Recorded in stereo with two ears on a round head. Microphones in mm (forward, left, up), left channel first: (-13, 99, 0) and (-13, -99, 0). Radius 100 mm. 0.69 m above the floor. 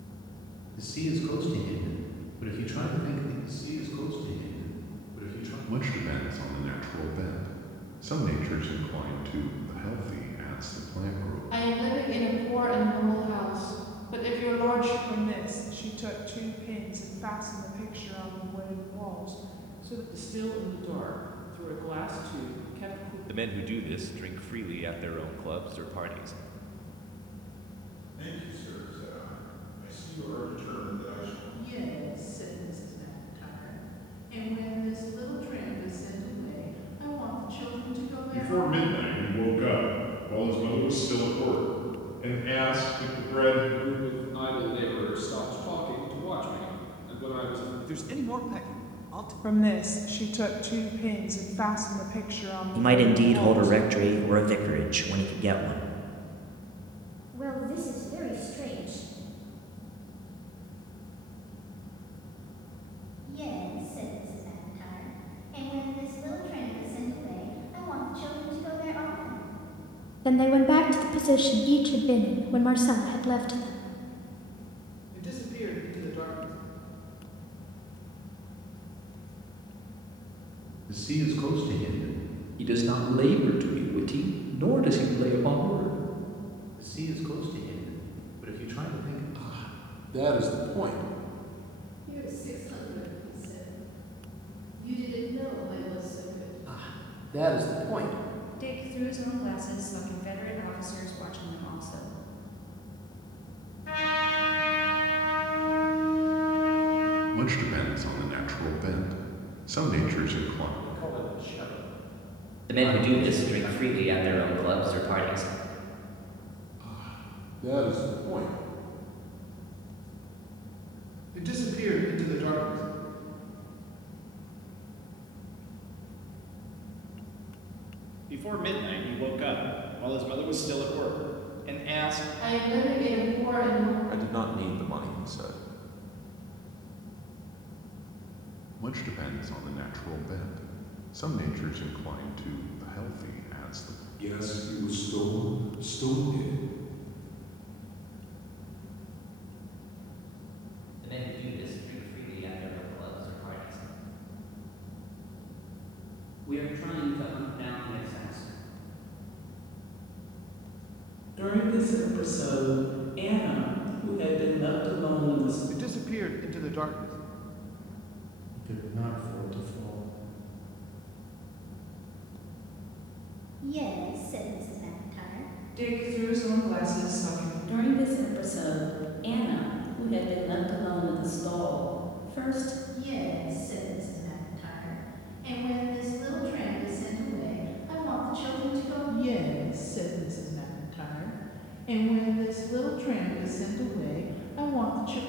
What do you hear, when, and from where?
0.8 s a man speaking: 45° left (ahead or behind), 1.5 m
3.4 s a man speaking: 25° left (ahead or behind), 2 m
5.7 s a man speaking: 40° right (ahead or behind), 0.7 m
11.5 s a woman speaking: 30° left (ahead or behind), 1.4 m
15.1 s a woman speaking: 10° right (ahead or behind), 0.9 m
20.1 s a woman speaking: 35° right (ahead or behind), 0.8 m
23.3 s a man speaking: 35° right (ahead or behind), 0.5 m
28.2 s a man speaking: 30° left (ahead or behind), 3 m
31.5 s a woman speaking: 65° left (ahead or behind), 2.5 m
38.3 s a man speaking: 35° left (ahead or behind), 1.2 m
43.7 s a man speaking: 30° left (ahead or behind), 1.1 m
47.8 s a man speaking: 5° right (ahead or behind), 0.6 m
49.4 s a woman speaking: 10° left (ahead or behind), 0.6 m
52.8 s a man speaking: 40° right (ahead or behind), 0.6 m
57.3 s a woman speaking: 10° right (ahead or behind), 1.0 m
63.2 s a woman speaking: 5° left (ahead or behind), 3.5 m
70.2 s a woman speaking: 25° left (ahead or behind), 0.6 m
75.1 s a man speaking: 35° left (ahead or behind), 2.5 m
80.9 s a man speaking: 5° right (ahead or behind), 1.1 m
82.6 s a man speaking: 35° right (ahead or behind), 1.0 m
86.8 s a man speaking: 10° right (ahead or behind), 1.6 m
89.3 s a man speaking: 25° right (ahead or behind), 1.1 m
92.1 s a woman speaking: 55° right (ahead or behind), 1.5 m
96.7 s a man speaking: 10° right (ahead or behind), 1.3 m
98.6 s a woman speaking: 40° left (ahead or behind), 1.2 m
103.9 s a trumpet: 50° left (ahead or behind), 1.3 m
107.3 s a man speaking: 45° right (ahead or behind), 1.0 m
110.8 s a man speaking: 25° left (ahead or behind), 1.9 m
112.7 s a man speaking: 40° right (ahead or behind), 1.3 m
116.8 s a man speaking: 15° right (ahead or behind), 1.1 m
121.3 s a man speaking: 50° right (ahead or behind), 2.0 m
128.3 s a man speaking: 35° right (ahead or behind), 1.1 m
132.4 s a woman speaking: 45° right (ahead or behind), 2.0 m
134.1 s a man speaking: 20° right (ahead or behind), 0.7 m
138.8 s a man speaking: 20° left (ahead or behind), 0.6 m
144.2 s a man speaking: 40° left (ahead or behind), 1.7 m
151.0 s a man speaking: 25° left (ahead or behind), 2.5 m
156.5 s a man speaking: 30° left (ahead or behind), 1.1 m
161.4 s a woman speaking: 35° left (ahead or behind), 2.5 m
165.7 s a man speaking: 5° right (ahead or behind), 0.6 m
168.5 s a man speaking: 35° right (ahead or behind), 2 m
173.6 s a woman speaking: 35° right (ahead or behind), 0.8 m
175.8 s a woman speaking: 30° right (ahead or behind), 2.5 m
177.7 s a woman speaking: 30° left (ahead or behind), 1.6 m
182.9 s a woman speaking: 65° right (ahead or behind), 3.5 m
189.1 s a woman speaking: 30° left (ahead or behind), 0.8 m